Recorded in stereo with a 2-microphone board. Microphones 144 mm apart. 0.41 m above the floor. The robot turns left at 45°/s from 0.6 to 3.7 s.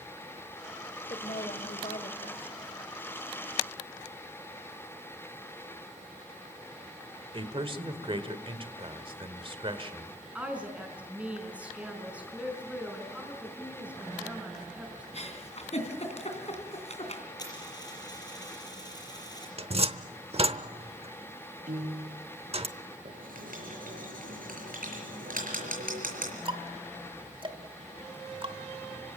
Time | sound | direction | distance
1.1 | a woman speaking | 125° left | 1.7 m
7.3 | a man speaking | 40° right (ahead or behind) | 1.8 m
10.3 | a woman speaking | 10° right (ahead or behind) | 4.5 m
15.1 | a giggle | 50° left (ahead or behind) | 3 m
17.4 | a dropped coin | 30° left (ahead or behind) | 6 m
19.6 | a cupboard door | 45° right (ahead or behind) | 0.8 m
21.7 | a piano | 70° right (ahead or behind) | 3 m
23.1 | writing | 75° right (ahead or behind) | 5.5 m
26.4 | ticking | 40° right (ahead or behind) | 1.3 m